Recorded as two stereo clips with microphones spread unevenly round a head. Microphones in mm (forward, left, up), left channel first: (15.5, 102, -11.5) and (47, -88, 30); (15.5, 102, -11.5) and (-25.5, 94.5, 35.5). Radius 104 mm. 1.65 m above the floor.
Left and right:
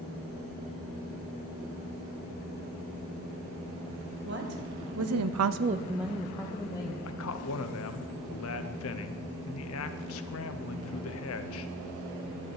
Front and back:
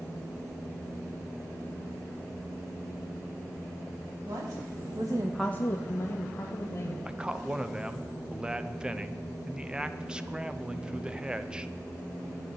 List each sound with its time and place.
4.2 s a woman speaking: 125° right, 1.9 m; by 7.0 s 25° left, 2 m
7.0 s a man speaking: 115° left, 0.9 m